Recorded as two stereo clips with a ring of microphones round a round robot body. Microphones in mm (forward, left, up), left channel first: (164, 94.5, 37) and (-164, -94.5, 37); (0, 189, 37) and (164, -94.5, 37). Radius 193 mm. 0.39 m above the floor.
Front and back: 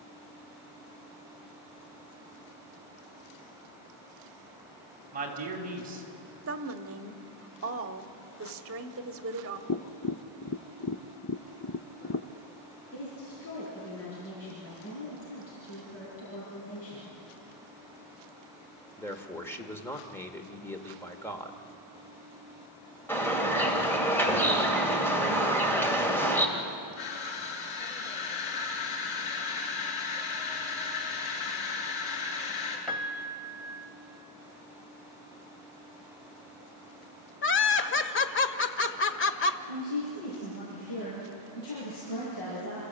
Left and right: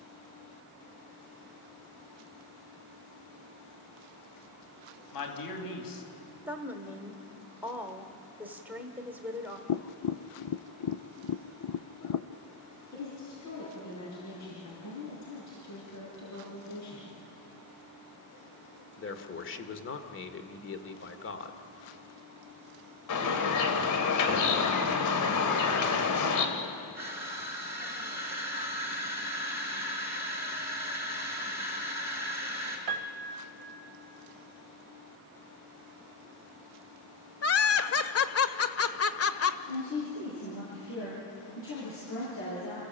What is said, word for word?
My dear niece, summoning all the strength of his withered arm. It is destroyed for the imagination by every attempt to refer to localization. Therefore, she was not made immediately by God. And she's facing what we hear and try to scratch out his eyes.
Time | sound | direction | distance
5.1 | a man speaking | 140° left | 3.5 m
6.5 | a woman speaking | 140° right | 1.1 m
9.7 | tapping | 90° left | 0.6 m
12.9 | a woman speaking | 85° left | 5 m
19.0 | a man speaking | 110° left | 1.5 m
23.1 | a bird | 115° left | 2.5 m
27.0 | crushing | 25° left | 5.5 m
32.9 | a piano | 60° right | 1.0 m
37.4 | laughter | 85° left | 1.3 m
39.7 | a woman speaking | 70° left | 7 m